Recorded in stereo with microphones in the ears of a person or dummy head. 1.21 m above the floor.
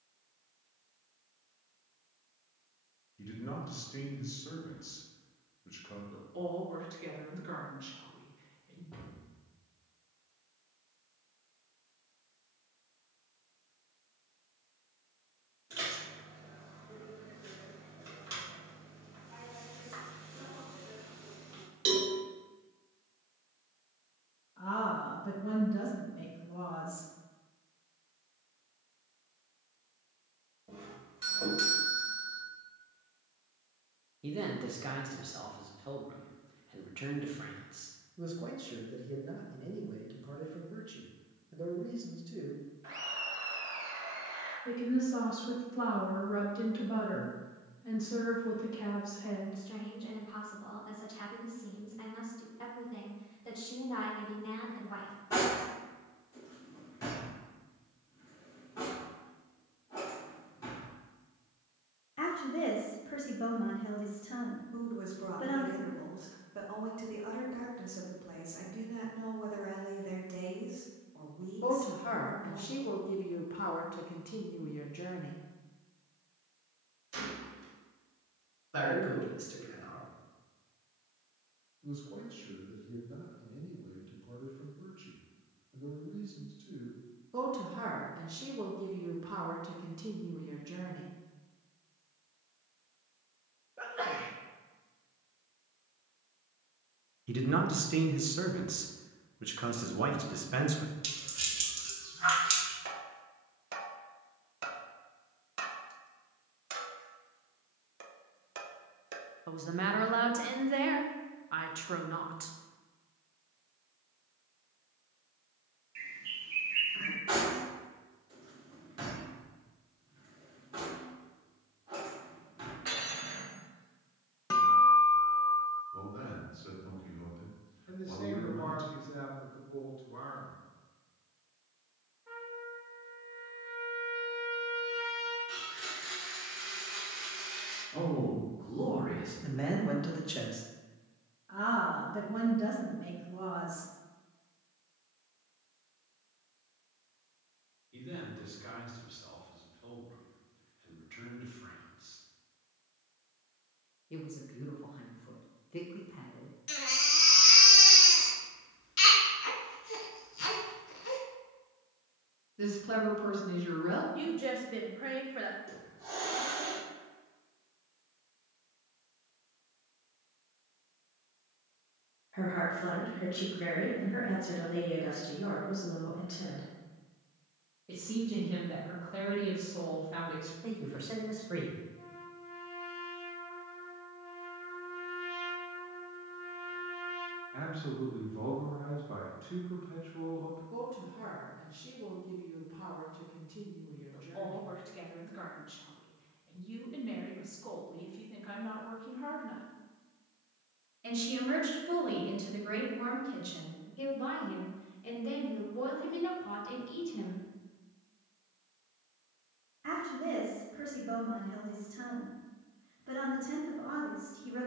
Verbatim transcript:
All work together in the garden, shall we? And Ah, but one doesn't make laws. He then disguised himself as a pilgrim and returned to France. He was quite sure that he had not in any way departed from virtue, and there were reasons, too. Thicken the sauce with flour rubbed into butter, and serve with the calf's head. Strange and impossible as such happiness seems, I must do everything that she and I may be man and wife. After this, Percy Beaumont held his tongue. Food was brought but me on... at intervals, but owing to the utter darkness of the place, I do not know whether I lay there days or weeks. Go to her, and she will give you power to continue your journey. Very good, Mister Carroll. He was quite sure that he had not in any way departed from virtue, and there were reasons, too. Go to her, and she will give you power to continue your journey. He did not disdain his servants, which caused his wife to dispense with But was the matter allowed to end there? I trow not. Well then, said Don Quixote, and the same remark is applicable to our hunt. Oh, glorious. The man went to the chest. Ah, but one doesn't make laws. He then disguised himself as a pilgrim and returned to France. It was a beautiful hindfoot, thickly padded. This clever person is your rel? You've just been praying for the... Her heart fluttered, her cheek varied, and her answer to Lady Augusta York was low and timid. It seemed to him that her clarity of soul found expression. Thank you for setting us free. Absolutely vulgarized by a too perpetual... Go to her, and she will give you power to continue your journey. We'll all work together in the garden, shall we? And you and Mary must scold me if you think I'm not working hard enough. And she emerged fully into the great warm kitchen. He'll buy him, and then he'll boil him in a pot and eat him. After this, Percy Beaumont held his tongue. But on the tenth of August, he wrote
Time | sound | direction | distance
3.2 | a man speaking | 20° left (ahead or behind) | 0.9 m
6.1 | a woman speaking | 60° right (ahead or behind) | 1.1 m
8.9 | a cupboard door | centre (ahead or behind) | 1.6 m
15.7 | dishes clattering | 20° right (ahead or behind) | 2.0 m
21.9 | a cowbell | 40° right (ahead or behind) | 1.1 m
24.6 | a woman speaking | 30° left (ahead or behind) | 2.0 m
30.7 | a doorbell | 25° right (ahead or behind) | 1.3 m
34.2 | a man speaking | 25° right (ahead or behind) | 0.7 m
38.2 | a man speaking | 25° right (ahead or behind) | 0.9 m
42.8 | laughter | 20° right (ahead or behind) | 2.0 m
44.6 | a woman speaking | 25° left (ahead or behind) | 1.8 m
49.5 | a woman speaking | 30° left (ahead or behind) | 1.8 m
55.3 | cutlery clinking | 20° left (ahead or behind) | 2 m
62.2 | a woman speaking | 25° left (ahead or behind) | 0.7 m
64.7 | a woman speaking | 45° right (ahead or behind) | 1.0 m
71.6 | a woman speaking | 40° left (ahead or behind) | 0.5 m
77.1 | a gunshot | 80° right | 1.6 m
78.7 | a man speaking | 80° right | 1.8 m
81.8 | a man speaking | 30° right (ahead or behind) | 2 m
87.3 | a woman speaking | 25° right (ahead or behind) | 0.7 m
93.8 | a sneeze | 10° right (ahead or behind) | 1.0 m
97.3 | a man speaking | 50° right (ahead or behind) | 0.5 m
101.0 | a rattle | 35° right (ahead or behind) | 1.6 m
102.8 | tapping | 60° right (ahead or behind) | 0.5 m
109.5 | a woman speaking | 45° right (ahead or behind) | 0.5 m
116.0 | a bird | 60° right (ahead or behind) | 0.8 m
117.3 | cutlery clinking | 30° right (ahead or behind) | 1.7 m
122.8 | cutlery clinking | 75° right (ahead or behind) | 1.8 m
124.5 | a guitar | 20° left (ahead or behind) | 0.6 m
125.9 | a man speaking | 65° right (ahead or behind) | 1.7 m
127.9 | a man speaking | 55° left (ahead or behind) | 0.9 m
132.3 | a trumpet | 10° right (ahead or behind) | 1.7 m
135.5 | a blender | centre (ahead or behind) | 2.0 m
137.9 | a man speaking | 5° left (ahead or behind) | 2 m
139.4 | a man speaking | 5° left (ahead or behind) | 1.1 m
141.5 | a woman speaking | 20° right (ahead or behind) | 1.2 m
147.9 | a man speaking | 60° right (ahead or behind) | 1.7 m
154.1 | a woman speaking | 30° left (ahead or behind) | 0.8 m
156.7 | a baby crying | 55° left (ahead or behind) | 0.7 m
162.6 | a woman speaking | 75° right (ahead or behind) | 1.4 m
164.1 | a woman speaking | 25° right (ahead or behind) | 0.8 m
165.7 | a hiss | 15° right (ahead or behind) | 1.7 m
172.3 | a woman speaking | 50° left (ahead or behind) | 0.7 m
177.9 | a woman speaking | 15° right (ahead or behind) | 1.4 m
180.6 | a man speaking | 15° right (ahead or behind) | 1.1 m
182.0 | a trumpet | 35° left (ahead or behind) | 0.7 m
187.5 | a man speaking | 40° right (ahead or behind) | 1.3 m
190.7 | a woman speaking | 45° right (ahead or behind) | 1.0 m
194.1 | a woman speaking | centre (ahead or behind) | 1.7 m
201.0 | a woman speaking | 45° right (ahead or behind) | 1.7 m
204.0 | a woman speaking | 40° left (ahead or behind) | 1.2 m
209.8 | a woman speaking | 45° right (ahead or behind) | 1.0 m